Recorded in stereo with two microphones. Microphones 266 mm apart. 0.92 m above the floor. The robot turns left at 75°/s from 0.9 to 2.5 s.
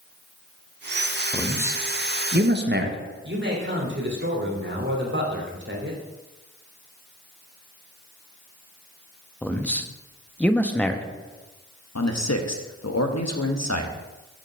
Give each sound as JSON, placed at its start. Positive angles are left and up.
{"t": 1.3, "sound": "a man speaking", "side_deg": 5, "distance_m": 0.9}
{"t": 3.2, "sound": "a man speaking", "side_deg": -45, "distance_m": 2.5}
{"t": 9.4, "sound": "a man speaking", "side_deg": 5, "distance_m": 0.8}
{"t": 11.9, "sound": "a man speaking", "side_deg": 75, "distance_m": 1.1}